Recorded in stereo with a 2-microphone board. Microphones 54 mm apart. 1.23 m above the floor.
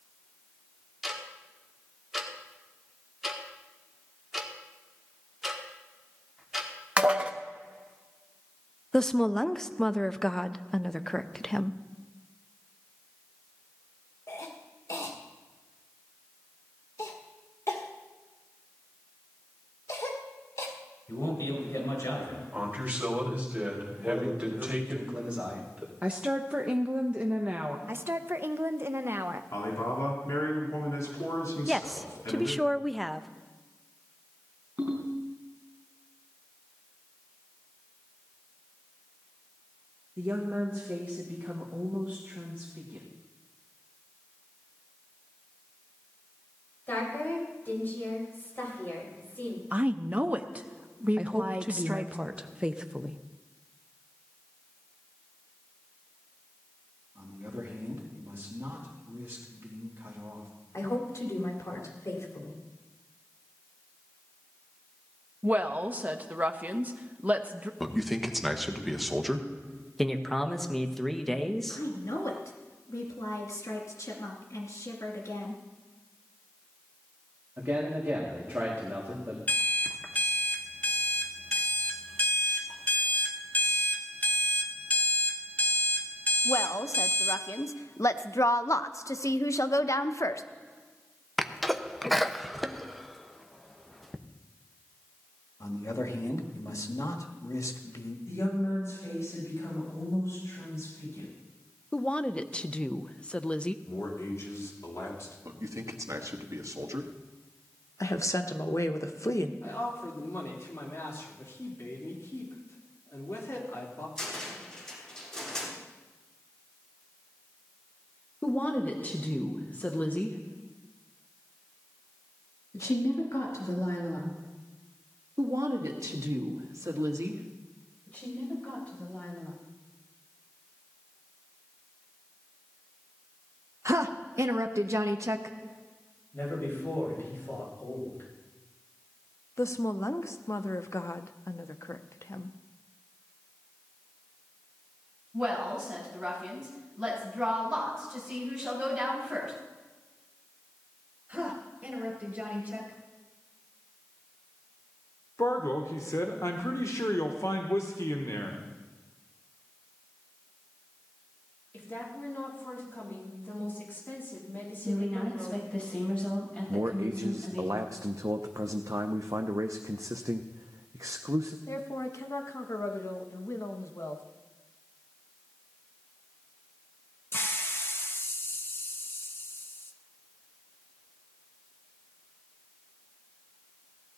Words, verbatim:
"The smallest Mother of God," another corrected him. You won't be able to get much out of him. Aunt Ursula is dead, having been taken. I start for England in an hour. I start for England in an hour. Ali Baba married a woman as poor as himself. Yes, to be sure we have. The young man's face had become almost transfigured. Darker, dingier, stuffier, see. I know it, replied I hope to do my part faithfully. On the other hand, you must not risk being cut off. I hope to do my part faithfully. Well, said the ruffians, let's... Dr- oh, you think it's nicer to be a soldier? Can you promise me three days? I know it, replied Striped Chipmunk, and shivered again. Again and again they tried to melt it, but... Well, said the ruffians, let's draw lots to see who shall go down first. On the other hand, you must not risk being... The young man's face had become almost transfigured. Who wanted it to do, said Lizzie. More ages elapsed. Oh, you think it's nicer to be a soldier? I have sent him away with a flea. I offered the money to my master, but he bade me keep it. And with it, I bought... Who wanted it to do, said Lizzie. But she never got to Delilah. Who wanted it to do, said Lizzie. But she never got to Delilah. Ha! Interrupted Johnny Chuck. Never before had he thought old. The smallest Mother of God, another corrected him. Well, said the ruffians, let's draw lots to see who shall go down first. Ha! Interrupted Johnny Chuck. Fargo, he said, I'm pretty sure you'll find whiskey in there. If that were not forthcoming, the most expensive medicine... Do we not expect the same result at the More ages elapsed until at the present time we find a race consisting exclusively... Therefore I cannot conquer Ruggido and win all his wealth.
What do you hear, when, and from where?
1.0 s ticking: 5° right (ahead or behind), 1.7 m
7.0 s dishes clattering: 25° right (ahead or behind), 0.8 m
8.9 s a woman speaking: 10° left (ahead or behind), 0.5 m
14.3 s a cough: 70° left (ahead or behind), 1.8 m
21.1 s a man speaking: 85° left, 5 m
22.5 s a man speaking: 35° right (ahead or behind), 5 m
24.0 s a man speaking: 25° right (ahead or behind), 4 m
26.0 s a woman speaking: 25° right (ahead or behind), 0.8 m
27.9 s a woman speaking: 50° right (ahead or behind), 0.8 m
29.5 s a man speaking: 80° left, 3.5 m
31.7 s a woman speaking: centre (ahead or behind), 0.5 m
34.8 s a ringtone: 35° right (ahead or behind), 5.5 m
40.2 s a woman speaking: 35° right (ahead or behind), 1.8 m
46.9 s a woman speaking: 40° left (ahead or behind), 5 m
49.7 s a woman speaking: 30° right (ahead or behind), 0.5 m
51.2 s a woman speaking: 20° right (ahead or behind), 0.6 m
57.1 s a man speaking: 35° right (ahead or behind), 3 m
60.7 s a woman speaking: 70° left (ahead or behind), 3 m
65.4 s a woman speaking: 30° right (ahead or behind), 1.0 m
67.8 s a man speaking: 5° right (ahead or behind), 1.2 m
70.0 s a man speaking: 5° left (ahead or behind), 1.1 m
71.7 s a woman speaking: 80° left, 2.5 m
77.6 s a man speaking: 35° right (ahead or behind), 2 m
79.5 s an alarm clock: 35° left (ahead or behind), 1.1 m
86.5 s a woman speaking: 75° left (ahead or behind), 0.6 m
91.4 s a sneeze: centre (ahead or behind), 0.8 m
95.6 s a man speaking: 90° left, 1.7 m
98.3 s a woman speaking: 65° left (ahead or behind), 7.5 m
101.9 s a woman speaking: 20° left (ahead or behind), 0.6 m
103.8 s a man speaking: 65° left (ahead or behind), 3.5 m
105.5 s a man speaking: 80° right, 1.3 m
108.0 s a woman speaking: 80° left, 0.8 m
109.6 s a man speaking: 60° left (ahead or behind), 3.5 m
114.2 s a cupboard door: 10° left (ahead or behind), 3.5 m
118.4 s a woman speaking: 30° left (ahead or behind), 1.1 m
122.7 s a woman speaking: 80° left, 3 m
125.4 s a woman speaking: 85° right, 1.8 m
128.1 s a woman speaking: 30° left (ahead or behind), 6.5 m
133.8 s a woman speaking: 65° right (ahead or behind), 0.7 m
136.3 s a man speaking: 50° left (ahead or behind), 6 m
139.6 s a woman speaking: 65° left (ahead or behind), 0.7 m
145.3 s a woman speaking: 10° right (ahead or behind), 7 m
151.3 s a woman speaking: 35° right (ahead or behind), 6 m
155.4 s a man speaking: 70° left (ahead or behind), 1.2 m
161.7 s a woman speaking: 40° left (ahead or behind), 3 m
164.8 s a woman speaking: 20° left (ahead or behind), 6.5 m
166.7 s a man speaking: 85° right, 0.5 m
171.7 s a man speaking: 65° left (ahead or behind), 1.2 m
177.3 s a hiss: 45° left (ahead or behind), 0.7 m